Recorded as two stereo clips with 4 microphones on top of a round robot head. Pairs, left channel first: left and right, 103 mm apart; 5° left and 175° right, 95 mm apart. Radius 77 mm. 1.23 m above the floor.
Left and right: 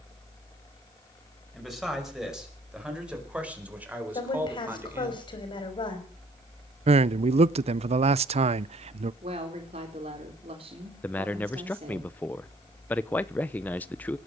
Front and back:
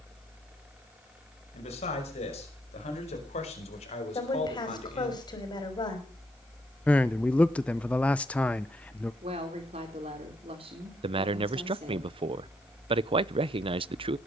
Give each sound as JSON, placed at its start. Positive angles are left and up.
{"t": 1.5, "sound": "a man speaking", "azimuth_deg": 0, "distance_m": 5.5}
{"t": 4.2, "sound": "a woman speaking", "azimuth_deg": 50, "distance_m": 4.0}
{"t": 6.9, "sound": "a man speaking", "azimuth_deg": -70, "distance_m": 0.5}
{"t": 9.2, "sound": "a woman speaking", "azimuth_deg": -135, "distance_m": 4.0}
{"t": 11.0, "sound": "a man speaking", "azimuth_deg": 165, "distance_m": 0.6}